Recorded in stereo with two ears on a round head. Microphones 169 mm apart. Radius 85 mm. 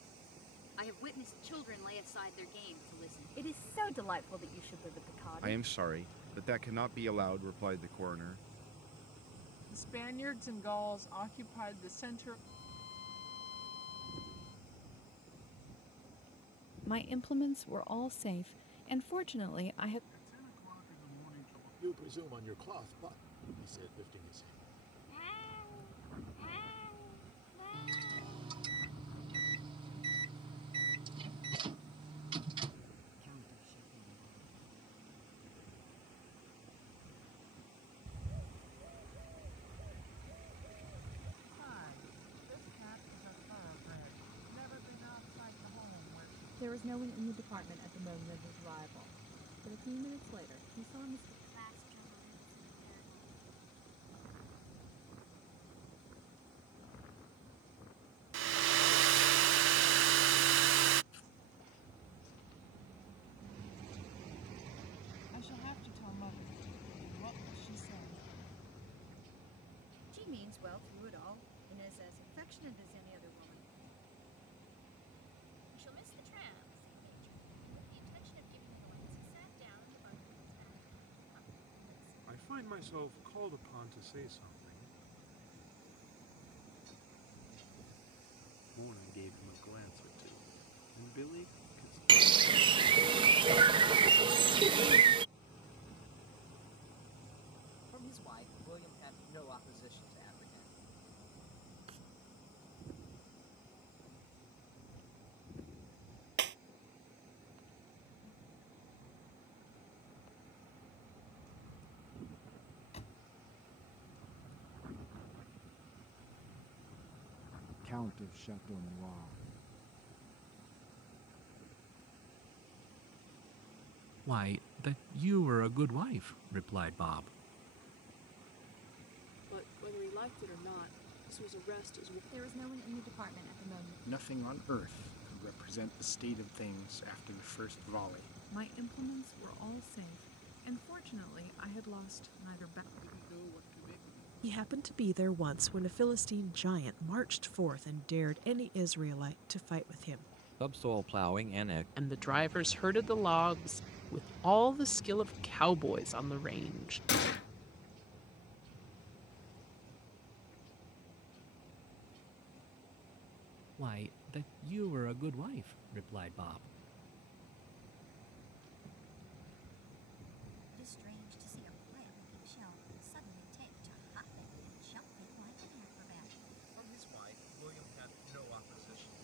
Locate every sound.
0.8 s a woman speaking: 65° left (ahead or behind)
3.4 s a woman speaking: 10° left (ahead or behind)
5.4 s a man speaking: 50° right (ahead or behind)
9.7 s a woman speaking: 10° left (ahead or behind)
12.5 s a violin: 55° left (ahead or behind)
16.9 s a woman speaking: 30° left (ahead or behind)
20.1 s a man speaking: 80° left
21.8 s a man speaking: 25° right (ahead or behind)
25.1 s a cat meowing: 35° left (ahead or behind)
27.7 s a microwave: 25° right (ahead or behind)
33.1 s a man speaking: 40° right (ahead or behind)
38.1 s a bird: 45° right (ahead or behind)
41.4 s a woman speaking: 80° right
46.6 s a woman speaking: 20° right (ahead or behind)
51.4 s a woman speaking: 70° right (ahead or behind)
58.3 s a hair dryer: 65° right (ahead or behind)
61.1 s tearing paper: 70° left (ahead or behind)
65.3 s a woman speaking: 30° left (ahead or behind)
70.1 s a woman speaking: 70° right (ahead or behind)
75.7 s a woman speaking: 70° right (ahead or behind)
82.3 s a man speaking: 70° right (ahead or behind)
88.8 s a man speaking: 85° left
92.1 s a bird: 25° right (ahead or behind)
97.9 s a man speaking: 20° left (ahead or behind)
101.9 s a drawer: 30° right (ahead or behind)
106.4 s breaking glass: 60° right (ahead or behind)
112.9 s a door slam: 35° left (ahead or behind)
117.7 s a man speaking: centre (ahead or behind)
124.3 s a man speaking: 80° right
129.5 s a woman speaking: 55° left (ahead or behind)
132.3 s a woman speaking: 20° right (ahead or behind)
134.1 s a man speaking: 80° left
138.5 s a woman speaking: 70° left (ahead or behind)
142.9 s a man speaking: 85° left
144.4 s a woman speaking: 70° right (ahead or behind)
150.6 s a man speaking: 30° right (ahead or behind)
152.0 s a woman speaking: 5° left (ahead or behind)
157.1 s a gunshot: 55° left (ahead or behind)
163.8 s a man speaking: 35° right (ahead or behind)
170.7 s a woman speaking: 60° right (ahead or behind)
176.8 s a man speaking: 65° right (ahead or behind)